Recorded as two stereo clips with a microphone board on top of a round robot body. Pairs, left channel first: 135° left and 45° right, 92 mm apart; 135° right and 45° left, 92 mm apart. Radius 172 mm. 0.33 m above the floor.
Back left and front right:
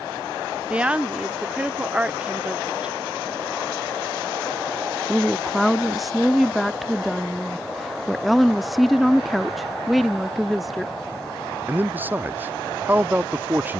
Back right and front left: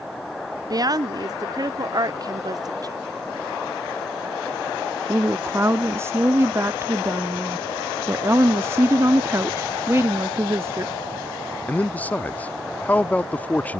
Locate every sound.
0.7 s a woman speaking: 30° left
5.1 s a woman speaking: 45° left
11.7 s a man speaking: 85° right